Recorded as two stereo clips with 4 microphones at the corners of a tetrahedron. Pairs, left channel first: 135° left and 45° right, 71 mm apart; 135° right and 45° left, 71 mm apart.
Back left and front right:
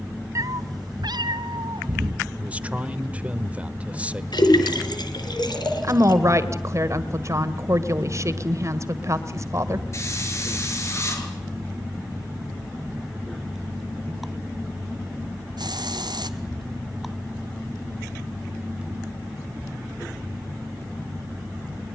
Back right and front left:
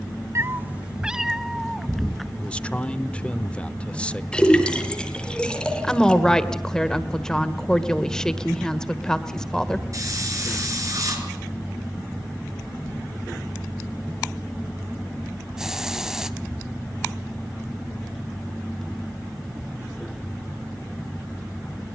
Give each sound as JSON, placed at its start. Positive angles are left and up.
{"t": 0.3, "sound": "a cat meowing", "azimuth_deg": -5, "distance_m": 0.6}
{"t": 2.4, "sound": "a man speaking", "azimuth_deg": -80, "distance_m": 0.9}
{"t": 4.3, "sound": "a splash", "azimuth_deg": 150, "distance_m": 3.0}
{"t": 5.8, "sound": "a woman speaking", "azimuth_deg": -55, "distance_m": 1.7}
{"t": 9.9, "sound": "a hiss", "azimuth_deg": 85, "distance_m": 6.0}
{"t": 15.6, "sound": "a hiss", "azimuth_deg": -35, "distance_m": 1.3}